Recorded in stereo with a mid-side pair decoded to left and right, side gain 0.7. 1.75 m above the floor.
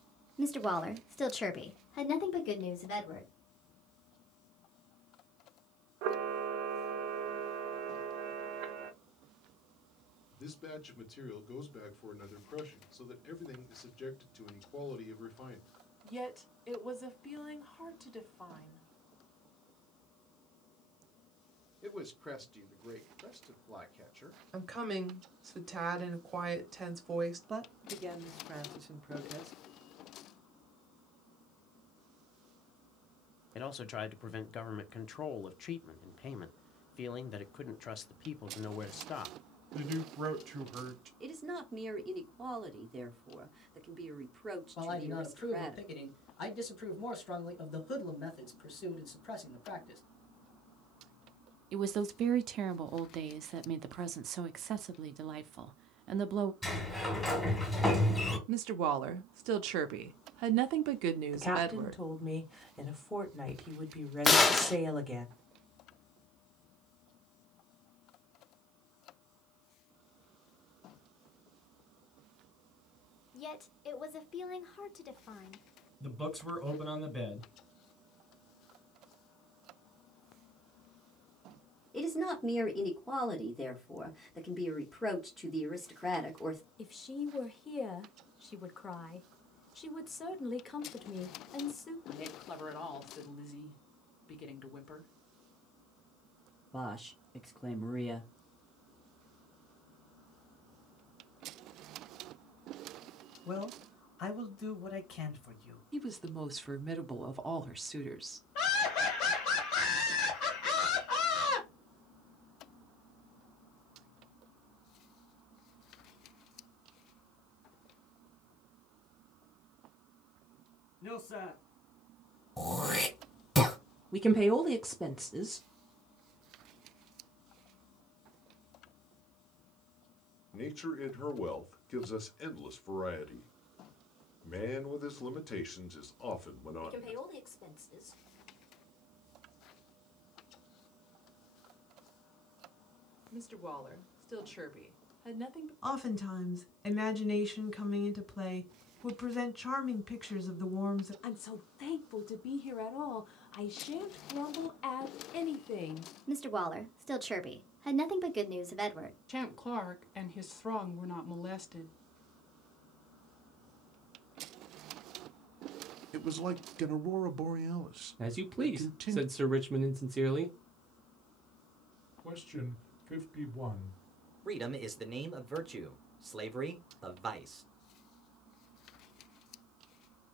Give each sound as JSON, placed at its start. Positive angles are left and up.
{"t": 0.4, "sound": "a woman speaking", "azimuth_deg": -15, "distance_m": 0.9}
{"t": 6.0, "sound": "a camera shutter", "azimuth_deg": -70, "distance_m": 0.6}
{"t": 10.3, "sound": "a man speaking", "azimuth_deg": 35, "distance_m": 1.2}
{"t": 16.0, "sound": "a woman speaking", "azimuth_deg": 20, "distance_m": 1.3}
{"t": 21.8, "sound": "a man speaking", "azimuth_deg": 5, "distance_m": 0.9}
{"t": 24.5, "sound": "a woman speaking", "azimuth_deg": -30, "distance_m": 1.0}
{"t": 27.5, "sound": "a man speaking", "azimuth_deg": -25, "distance_m": 0.6}
{"t": 33.5, "sound": "a man speaking", "azimuth_deg": 45, "distance_m": 0.6}
{"t": 39.7, "sound": "a man speaking", "azimuth_deg": -45, "distance_m": 0.9}
{"t": 41.2, "sound": "a woman speaking", "azimuth_deg": -25, "distance_m": 0.8}
{"t": 44.8, "sound": "a man speaking", "azimuth_deg": 50, "distance_m": 1.6}
{"t": 51.7, "sound": "a woman speaking", "azimuth_deg": -50, "distance_m": 0.5}
{"t": 56.6, "sound": "a sliding door", "azimuth_deg": 10, "distance_m": 1.7}
{"t": 58.5, "sound": "a woman speaking", "azimuth_deg": -65, "distance_m": 0.6}
{"t": 61.3, "sound": "a woman speaking", "azimuth_deg": 5, "distance_m": 1.2}
{"t": 64.2, "sound": "a gunshot", "azimuth_deg": 25, "distance_m": 0.6}
{"t": 73.3, "sound": "a woman speaking", "azimuth_deg": 40, "distance_m": 0.8}
{"t": 76.0, "sound": "a man speaking", "azimuth_deg": 10, "distance_m": 1.8}
{"t": 81.9, "sound": "a woman speaking", "azimuth_deg": 10, "distance_m": 1.0}
{"t": 86.8, "sound": "a woman speaking", "azimuth_deg": 30, "distance_m": 0.9}
{"t": 92.1, "sound": "a woman speaking", "azimuth_deg": 50, "distance_m": 1.2}
{"t": 96.7, "sound": "a man speaking", "azimuth_deg": 5, "distance_m": 0.6}
{"t": 103.5, "sound": "a man speaking", "azimuth_deg": 55, "distance_m": 1.5}
{"t": 105.9, "sound": "a woman speaking", "azimuth_deg": -10, "distance_m": 0.8}
{"t": 108.5, "sound": "laughter", "azimuth_deg": 65, "distance_m": 1.6}
{"t": 121.0, "sound": "a man speaking", "azimuth_deg": 70, "distance_m": 1.7}
{"t": 122.6, "sound": "throat clearing", "azimuth_deg": 10, "distance_m": 1.7}
{"t": 124.1, "sound": "a woman speaking", "azimuth_deg": -5, "distance_m": 0.6}
{"t": 130.5, "sound": "a man speaking", "azimuth_deg": 35, "distance_m": 1.1}
{"t": 136.8, "sound": "a woman speaking", "azimuth_deg": 60, "distance_m": 1.4}
{"t": 143.3, "sound": "a woman speaking", "azimuth_deg": 10, "distance_m": 1.2}
{"t": 145.8, "sound": "a woman speaking", "azimuth_deg": 10, "distance_m": 1.7}
{"t": 151.2, "sound": "a woman speaking", "azimuth_deg": 55, "distance_m": 0.6}
{"t": 156.3, "sound": "a woman speaking", "azimuth_deg": -10, "distance_m": 0.8}
{"t": 159.3, "sound": "a woman speaking", "azimuth_deg": 25, "distance_m": 1.1}
{"t": 166.1, "sound": "a man speaking", "azimuth_deg": -50, "distance_m": 0.5}
{"t": 168.2, "sound": "a man speaking", "azimuth_deg": -20, "distance_m": 0.6}
{"t": 172.2, "sound": "a man speaking", "azimuth_deg": 5, "distance_m": 1.4}
{"t": 174.4, "sound": "a man speaking", "azimuth_deg": -20, "distance_m": 0.8}